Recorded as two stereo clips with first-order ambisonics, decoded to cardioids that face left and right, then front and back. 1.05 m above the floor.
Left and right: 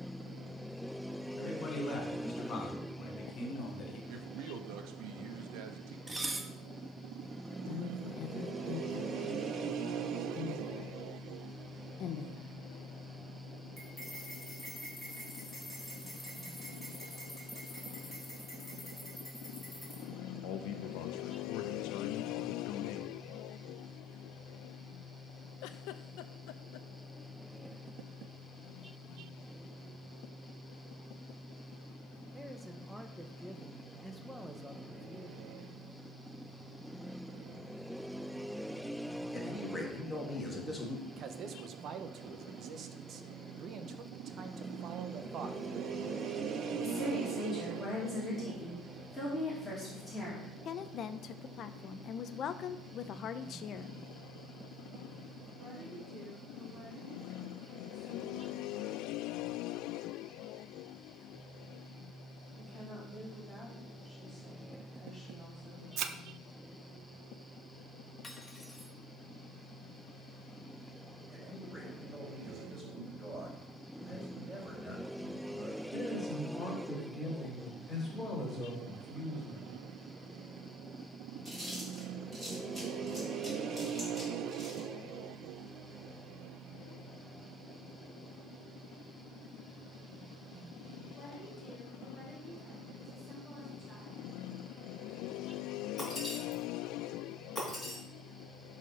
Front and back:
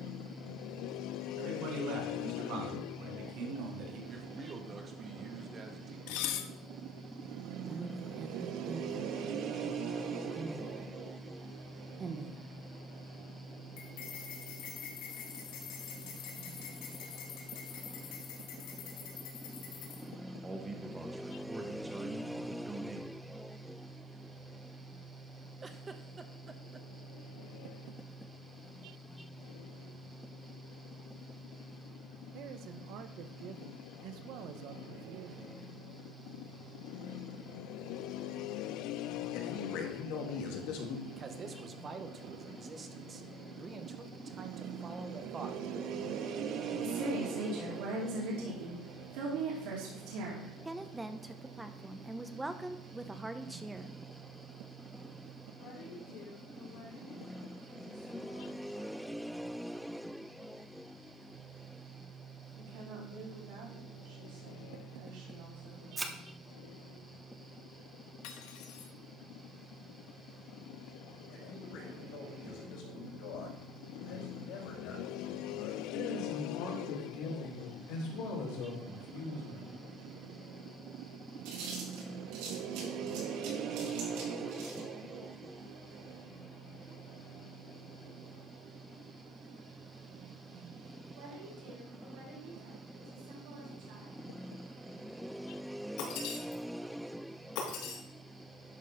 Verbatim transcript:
Everybody laughed at Mister Maru when it became known that he... If real ducks be used as teeth. All Vibravox recordings are in public domain. There is an art of giving as well as of refusing. At any rate, you know me as a dissolute. Because this was vital to his existence, Brian took the time to follow the thought. The serious nature of what I was undertaking filled me at first with terror. Kenneth then took the platform and was welcomed with a hearty cheer.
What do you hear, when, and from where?
1.4 s a man speaking: 155° left, 3.5 m; by 4.0 s 140° left, 2.5 m
4.1 s a man speaking: 115° right, 1.2 m
6.1 s dishes clattering: 10° right, 0.7 m
7.7 s a woman speaking: 120° left, 0.7 m
13.8 s cutlery clinking: straight ahead, 2.5 m
20.4 s a man speaking: 100° left, 0.9 m
25.6 s a giggle: 105° left, 0.6 m
32.3 s a man speaking: straight behind, 0.7 m
39.3 s a man speaking: 15° left, 1.9 m
41.1 s a man speaking: 125° right, 0.8 m
46.8 s a woman speaking: 170° left, 2.5 m
50.6 s a woman speaking: 100° left, 0.5 m
55.6 s a woman speaking: 25° right, 2.5 m
62.5 s a woman speaking: 170° right, 6 m
66.0 s a thud: 110° right, 0.7 m
68.2 s cutlery clinking: 10° left, 1.0 m
71.3 s a man speaking: 10° right, 4.5 m
75.9 s a man speaking: 10° left, 3 m
81.5 s chewing: 170° right, 5.5 m
91.1 s a woman speaking: 170° left, 6 m
96.0 s breaking glass: 10° left, 3.5 m